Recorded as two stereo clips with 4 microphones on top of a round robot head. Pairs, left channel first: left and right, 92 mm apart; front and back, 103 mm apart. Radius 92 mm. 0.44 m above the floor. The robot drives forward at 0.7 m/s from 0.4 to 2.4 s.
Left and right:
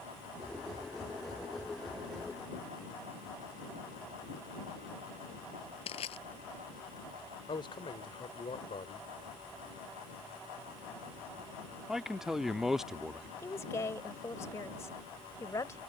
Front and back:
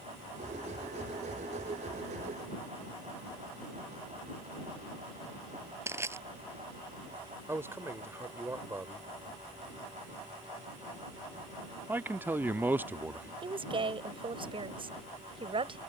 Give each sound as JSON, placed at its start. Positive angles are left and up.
{"t": 5.9, "sound": "crushing", "azimuth_deg": 115}
{"t": 7.5, "sound": "a man speaking", "azimuth_deg": 115}
{"t": 11.9, "sound": "a man speaking", "azimuth_deg": -165}
{"t": 13.4, "sound": "a woman speaking", "azimuth_deg": 150}